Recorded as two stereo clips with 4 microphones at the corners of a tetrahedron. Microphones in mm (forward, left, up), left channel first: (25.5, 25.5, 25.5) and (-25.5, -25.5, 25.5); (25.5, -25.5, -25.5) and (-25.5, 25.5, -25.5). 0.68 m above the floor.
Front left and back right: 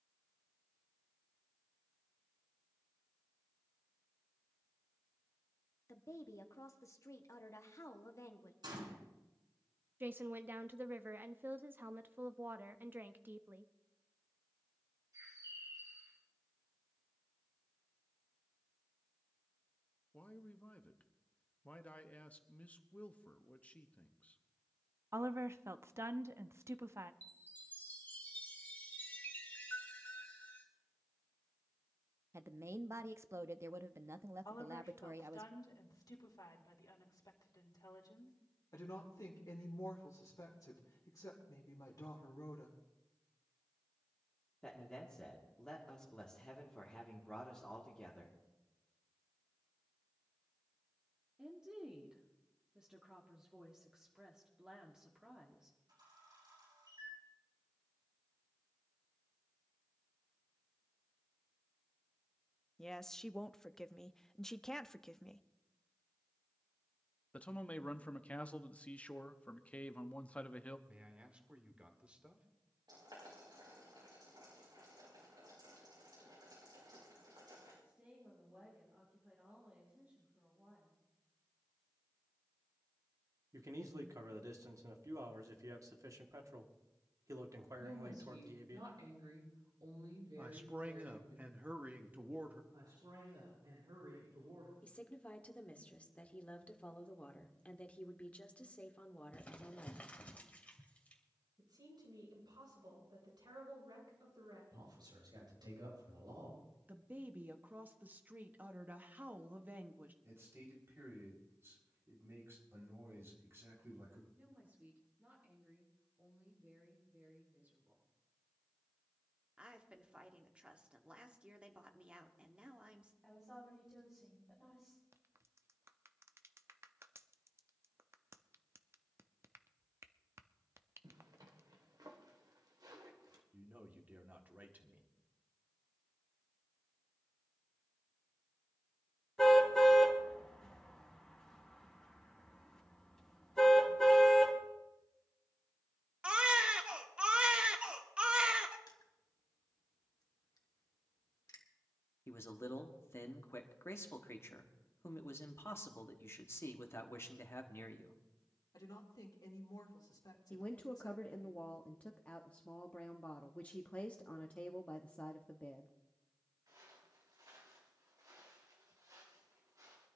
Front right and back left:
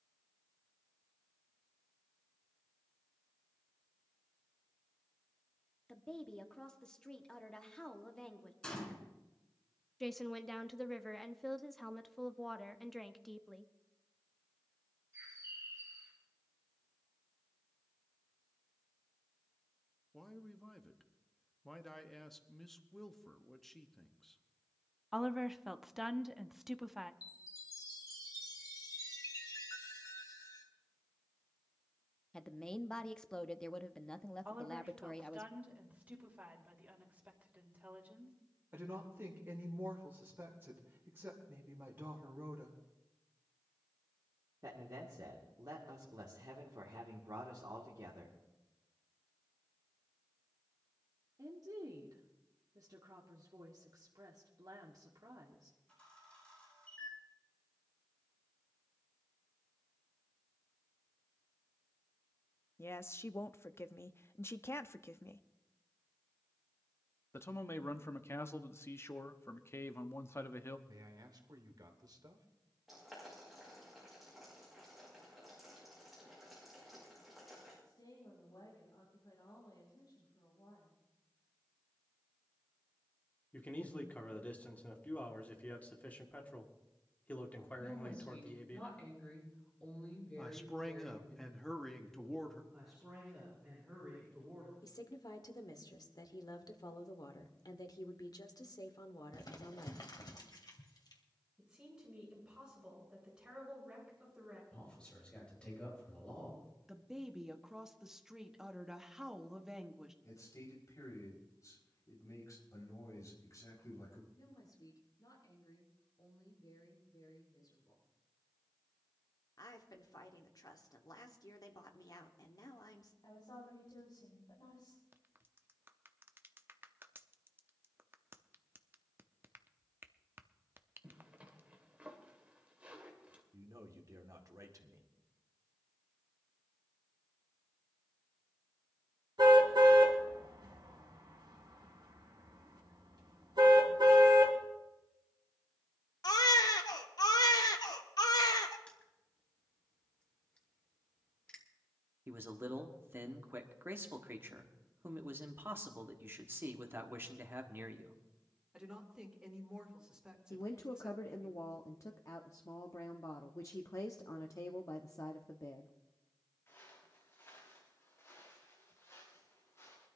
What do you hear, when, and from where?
5.9 s a woman speaking: 30° left, 1.3 m
8.6 s a gunshot: 125° right, 3 m
10.0 s a woman speaking: 130° right, 0.6 m
15.1 s a bird: 175° right, 4 m
20.1 s a man speaking: 35° left, 0.9 m
25.1 s a woman speaking: 145° right, 0.6 m
27.2 s a chime: 20° right, 1.8 m
32.3 s a woman speaking: 120° right, 0.6 m
34.5 s a woman speaking: 70° left, 2.5 m
38.7 s a woman speaking: 75° left, 2 m
44.6 s a man speaking: 120° left, 1.9 m
51.4 s a woman speaking: 145° left, 1.5 m
55.9 s a camera shutter: 120° right, 8.5 m
62.8 s a woman speaking: 35° right, 0.5 m
67.3 s a man speaking: 15° right, 0.7 m
70.9 s a man speaking: 150° left, 1.8 m
72.9 s boiling: 140° right, 8 m
77.8 s a woman speaking: 65° right, 5.5 m
83.5 s a man speaking: 110° right, 1.7 m
87.8 s a woman speaking: 120° right, 8.5 m
90.4 s a man speaking: 125° right, 1.2 m
92.7 s a man speaking: 140° right, 6.5 m
94.8 s a woman speaking: 25° right, 1.6 m
99.3 s crumpling: 25° right, 2 m
101.6 s a woman speaking: 145° right, 8.5 m
104.7 s a man speaking: 120° right, 9.5 m
106.9 s a woman speaking: 155° right, 1.1 m
110.2 s a man speaking: 80° right, 4.5 m
114.3 s a woman speaking: 70° right, 7.5 m
119.6 s a woman speaking: 60° right, 1.5 m
123.2 s a woman speaking: 50° right, 5.5 m
125.1 s a crack: 175° right, 0.6 m
131.0 s a zipper: 155° right, 2 m
133.5 s a man speaking: 160° left, 1.8 m
139.4 s a car horn: 125° left, 2.5 m
146.2 s a baby crying: 60° right, 1.1 m
148.9 s crushing: 25° left, 2.0 m
152.3 s a man speaking: 85° left, 1.4 m
158.7 s a woman speaking: 55° left, 2.5 m
160.5 s a woman speaking: 20° right, 0.7 m
166.7 s footsteps: 100° right, 3.5 m; by 170.1 s 95° right, 6 m